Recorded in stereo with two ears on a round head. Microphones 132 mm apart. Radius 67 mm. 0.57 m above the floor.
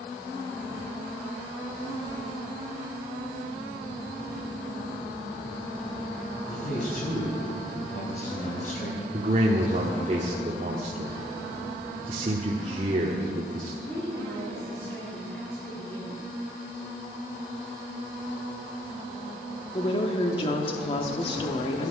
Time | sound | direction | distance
2.1 | a whoosh | 40° right (ahead or behind) | 1.4 m
6.5 | a man speaking | 55° left (ahead or behind) | 5.5 m
9.1 | a man speaking | 40° right (ahead or behind) | 1.3 m
13.9 | a woman speaking | 15° left (ahead or behind) | 7 m
19.7 | a woman speaking | 35° left (ahead or behind) | 1.1 m